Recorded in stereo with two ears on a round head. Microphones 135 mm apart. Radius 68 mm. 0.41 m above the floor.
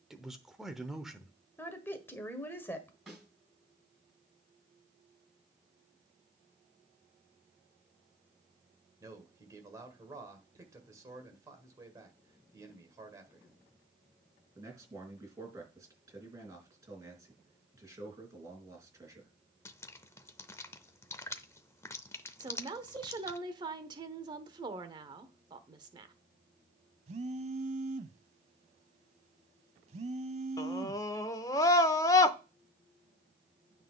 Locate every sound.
0.1 s a man speaking: 5° right (ahead or behind), 0.8 m
1.6 s a woman speaking: 15° left (ahead or behind), 1.4 m
3.1 s a snare drum: 5° right (ahead or behind), 4 m
9.0 s a man speaking: 20° right (ahead or behind), 1.9 m
14.6 s a man speaking: 25° right (ahead or behind), 4 m
19.6 s dripping: 20° left (ahead or behind), 0.6 m
22.4 s a woman speaking: 30° right (ahead or behind), 1.0 m
27.1 s a phone buzzing: 45° right (ahead or behind), 0.6 m
30.6 s a scream: 25° left (ahead or behind), 0.8 m